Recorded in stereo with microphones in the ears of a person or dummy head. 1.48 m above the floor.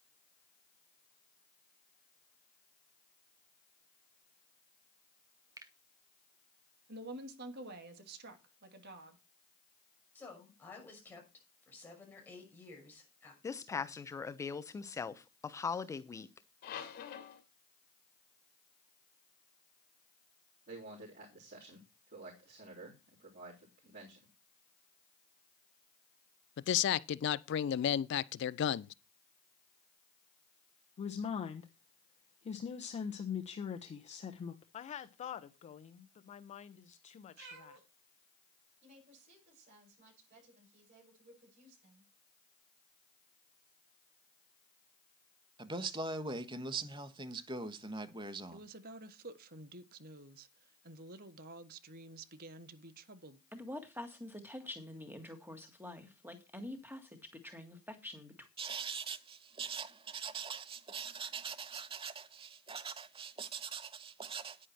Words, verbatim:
And the woman slunk away as if struck, like a dog. So I was kept for seven or eight years. This passenger avails himself of holiday week. They wanted at this session to elect a senator and provide for the convention. But this act did not bring the men back to their guns. To his mind, his new sense of maturity set him up. I had thought of going, but my mind is too much racked. You may perceive the sounds much better than he is able to reproduce them. I best lie awake and listen how things go as the night wears on. It was about a foot from Duke's nose, and the little dog's dreams began to be troubled. And what fastens attention in the intercourse of life, like any passage betraying affection between...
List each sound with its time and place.
5.6 s a finger snap: 20° right (ahead or behind), 0.9 m
6.9 s a woman speaking: 60° right (ahead or behind), 2.5 m
10.2 s a woman speaking: 10° left (ahead or behind), 6 m
13.4 s a woman speaking: 20° left (ahead or behind), 0.9 m
16.6 s a squeak: 55° left (ahead or behind), 3 m
20.7 s a man speaking: 45° right (ahead or behind), 3.5 m
26.6 s a man speaking: 60° left (ahead or behind), 0.7 m
31.0 s a woman speaking: 40° left (ahead or behind), 1.2 m
34.7 s a woman speaking: 40° left (ahead or behind), 1.1 m
37.4 s a cat meowing: 65° right (ahead or behind), 5.5 m
38.8 s a woman speaking: 45° right (ahead or behind), 7.5 m
45.6 s a man speaking: 30° right (ahead or behind), 1.3 m
48.5 s a woman speaking: 55° right (ahead or behind), 1.4 m
53.5 s a woman speaking: 5° right (ahead or behind), 1.8 m
58.6 s writing: 30° right (ahead or behind), 0.6 m